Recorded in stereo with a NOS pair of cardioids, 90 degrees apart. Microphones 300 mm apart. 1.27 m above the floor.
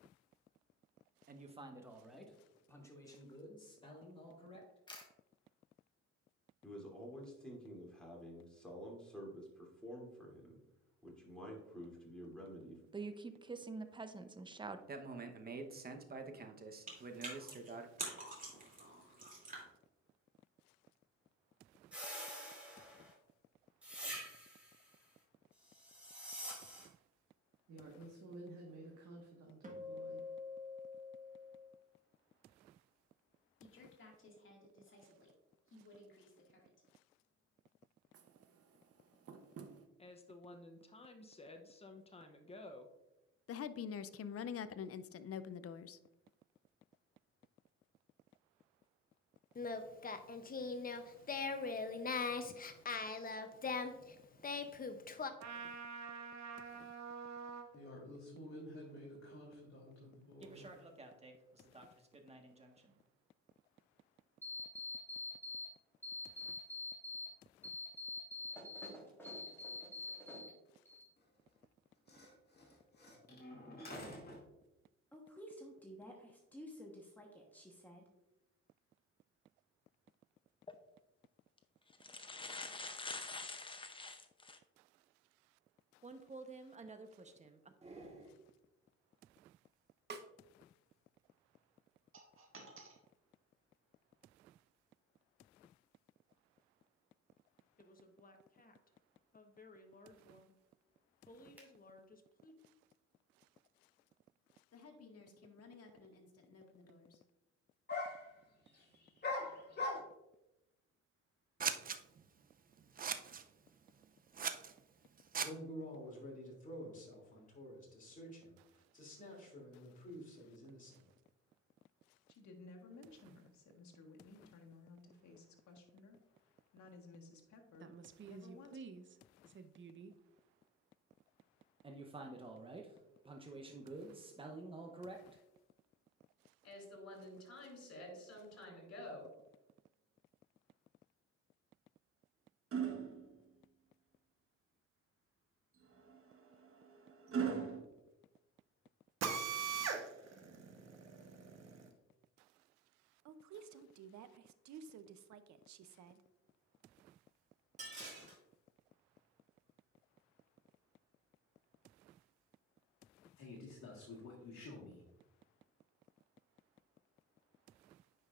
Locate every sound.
1.3 s a man speaking: 30° right, 1.1 m; by 4.8 s 20° left, 4.5 m
4.9 s a camera shutter: 15° left, 1.5 m
6.6 s a man speaking: 5° left, 3 m
12.9 s a woman speaking: 15° right, 0.7 m
14.9 s a man speaking: 30° right, 1.0 m
16.9 s chewing: 25° right, 3 m
21.9 s a whoosh: 5° right, 2.5 m
27.7 s a woman speaking: 65° right, 1.6 m
29.6 s a guitar: 25° right, 1.6 m
33.6 s a woman speaking: 40° left, 2 m
38.1 s knocking: 50° right, 0.9 m
40.0 s a woman speaking: 20° left, 0.7 m
43.5 s a woman speaking: 50° left, 0.5 m
49.5 s singing: 30° left, 0.7 m
55.4 s a trumpet: 65° right, 1.1 m
57.7 s a woman speaking: 45° left, 3 m
60.4 s a man speaking: 20° right, 1.5 m
64.4 s an alarm clock: 5° left, 3 m
71.2 s sawing: 35° left, 2 m
73.3 s a door slam: 30° left, 2.5 m
75.1 s a woman speaking: 5° left, 1.1 m
80.7 s crumpling: 15° left, 0.7 m
86.0 s a woman speaking: 25° right, 0.9 m
87.8 s breathing: 20° right, 1.4 m
90.1 s a snare drum: 35° right, 0.9 m
92.1 s a dropped coin: 45° right, 1.8 m
97.8 s a woman speaking: 30° left, 1.2 m
101.6 s a finger snap: 5° right, 2.5 m
104.7 s a woman speaking: 55° left, 1.7 m
107.9 s a dog barking: 35° left, 2.5 m
111.6 s scissors: 30° right, 0.5 m
115.4 s a man speaking: 25° left, 3 m
122.3 s a woman speaking: 70° left, 1.6 m
127.8 s a woman speaking: 40° right, 0.8 m
131.8 s a man speaking: 20° right, 0.8 m
136.6 s a woman speaking: 60° left, 3.5 m
142.7 s hammering: 45° right, 1.2 m
149.2 s a drill: 60° right, 1.1 m
153.2 s a woman speaking: 70° right, 0.7 m
157.8 s dishes clattering: 25° right, 3 m
163.4 s a man speaking: 65° left, 1.7 m